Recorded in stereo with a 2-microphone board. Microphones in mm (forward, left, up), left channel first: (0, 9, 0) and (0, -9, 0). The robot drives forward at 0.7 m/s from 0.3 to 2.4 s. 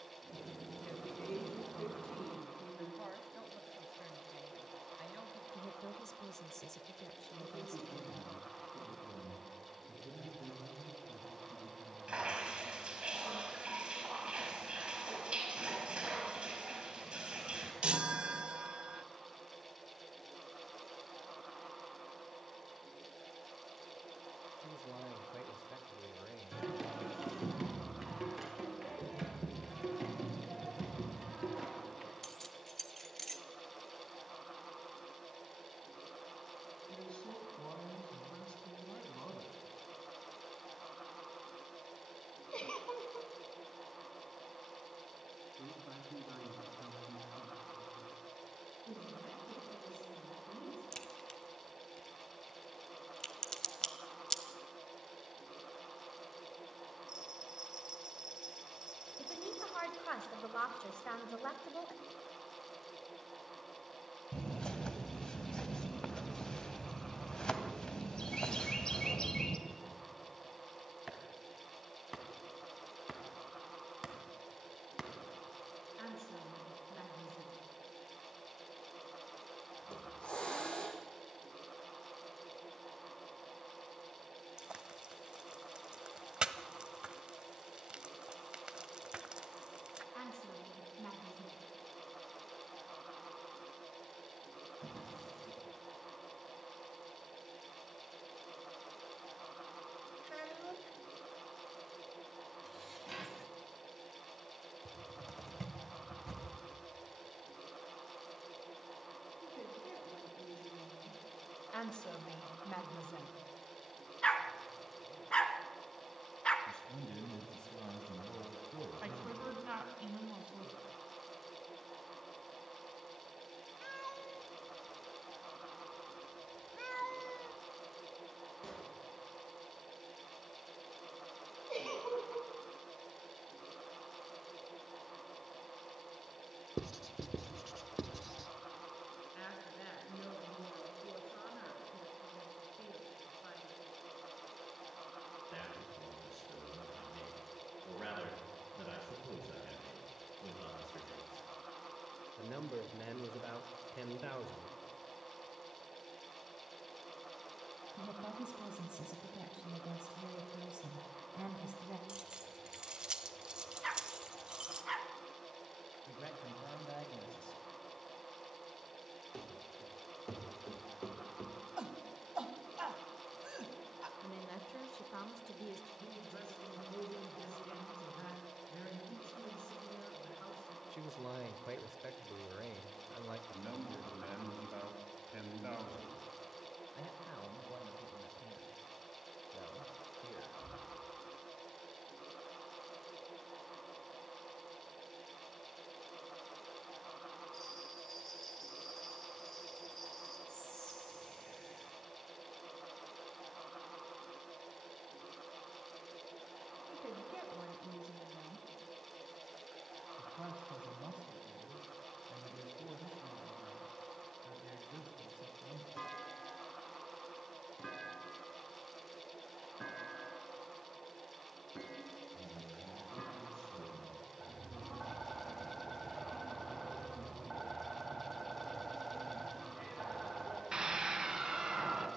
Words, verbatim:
Maybe fifteen. Forrest, don't look so stern, okay? I know he He had built his presence as a protection against the enemy. Seems lying quite respectably arranged. It is so quiet and restful. I love it. Don't crash and burn yourself in the car, Papa. Well, that could kill us in one piece. Beneath the hard crust of the lobsters found delectable I'm sorry, mademoiselle. I'm sorry, mademoiselle. Honey? We could get one easy enough. I'm sorry, mademoiselle. Suspended is disguised in rolled clothes. I quivered not in a muscle. After that, no moral force on earth could have prevented Felix from fighting me. That is one of the stones I made. Or rather, that I suppose I have made, went on Mister Jinx. The number of men was about ten thousand. He had built his presence as a protection against Harry Carson and his threat. Regret confirmed diagnosis. When they left her, she promised to be as people dressed in the clothing of this inn, so that, wearing each the insignia of the house of... She was lying quite respectably arranged, unlike... The number of men was about ten thousand. I had found one of the honest hands. Well, here. We could get one easy enough. The flesh has a muscle gauge, and it is for this reason that they exist in such numbers.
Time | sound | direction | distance
0.8 | a woman speaking | 65° left (ahead or behind) | 6 m
3.0 | a woman speaking | 10° right (ahead or behind) | 1.9 m
5.5 | a woman speaking | 20° left (ahead or behind) | 0.9 m
7.4 | a man speaking | 5° right (ahead or behind) | 5 m
12.1 | dripping | 70° right (ahead or behind) | 4.5 m
17.8 | a chime | 70° right (ahead or behind) | 0.6 m
24.6 | a man speaking | 25° right (ahead or behind) | 1.3 m
26.5 | singing | 15° right (ahead or behind) | 4 m
32.2 | keys jangling | 10° left (ahead or behind) | 1.1 m
36.9 | a man speaking | 55° left (ahead or behind) | 3 m
42.5 | a giggle | 70° left (ahead or behind) | 0.9 m
45.6 | a man speaking | 75° right (ahead or behind) | 3 m
48.9 | a woman speaking | 80° left | 9.5 m
50.9 | a crack | 40° left (ahead or behind) | 1.2 m
57.1 | a bell | 45° right (ahead or behind) | 1.2 m
59.2 | a woman speaking | 45° left (ahead or behind) | 1.5 m
64.3 | a bird | 45° left (ahead or behind) | 1.8 m
71.1 | chopping | 10° right (ahead or behind) | 2 m
76.0 | a woman speaking | centre (ahead or behind) | 4 m
79.8 | a hiss | 90° left | 3.5 m
84.6 | frying | 55° right (ahead or behind) | 1.0 m
90.1 | a woman speaking | 40° left (ahead or behind) | 3.5 m
94.8 | a drawer | 45° left (ahead or behind) | 8 m
100.2 | a child speaking | 15° right (ahead or behind) | 1.2 m
102.7 | dishes clattering | 5° left (ahead or behind) | 1.3 m
104.8 | a cupboard door | 10° left (ahead or behind) | 1.6 m
109.4 | a woman speaking | 75° left (ahead or behind) | 6.5 m
111.7 | a woman speaking | 45° left (ahead or behind) | 1.6 m
114.2 | a dog barking | 55° left (ahead or behind) | 1.7 m
116.7 | a man speaking | 35° left (ahead or behind) | 1.9 m
119.0 | a woman speaking | 65° right (ahead or behind) | 2.5 m
123.8 | a cat meowing | 20° left (ahead or behind) | 0.6 m
128.6 | an explosion | 35° left (ahead or behind) | 7 m
131.7 | a giggle | 30° left (ahead or behind) | 3.5 m
136.8 | writing | 5° right (ahead or behind) | 0.6 m
139.3 | a woman speaking | 55° left (ahead or behind) | 3.5 m
145.5 | a man speaking | 25° left (ahead or behind) | 4.5 m
152.4 | a man speaking | centre (ahead or behind) | 1.0 m
157.9 | a woman speaking | 55° right (ahead or behind) | 1.7 m
162.1 | keys jangling | 50° right (ahead or behind) | 1.2 m
163.8 | a dog barking | 20° right (ahead or behind) | 1.3 m
166.1 | a man speaking | 50° left (ahead or behind) | 1.6 m
169.3 | running footsteps | 40° left (ahead or behind) | 5.5 m
171.8 | a shout | 45° right (ahead or behind) | 2 m
174.2 | a woman speaking | 15° left (ahead or behind) | 1.0 m
176.0 | a man speaking | 60° left (ahead or behind) | 4 m
180.9 | a man speaking | 10° right (ahead or behind) | 0.9 m
183.5 | a man speaking | 45° right (ahead or behind) | 2.5 m
186.9 | a man speaking | 25° left (ahead or behind) | 1.2 m
190.6 | a thud | 40° right (ahead or behind) | 9.5 m
197.5 | a bell | 25° left (ahead or behind) | 8 m
200.5 | whispering | 35° left (ahead or behind) | 6 m
206.9 | a woman speaking | 35° right (ahead or behind) | 2 m
210.2 | a man speaking | 60° right (ahead or behind) | 2 m
216.0 | a clunk | 45° left (ahead or behind) | 3.5 m
222.3 | a man speaking | 15° left (ahead or behind) | 9.5 m
224.4 | tapping | 25° right (ahead or behind) | 7 m
230.7 | a scream | 45° right (ahead or behind) | 4.5 m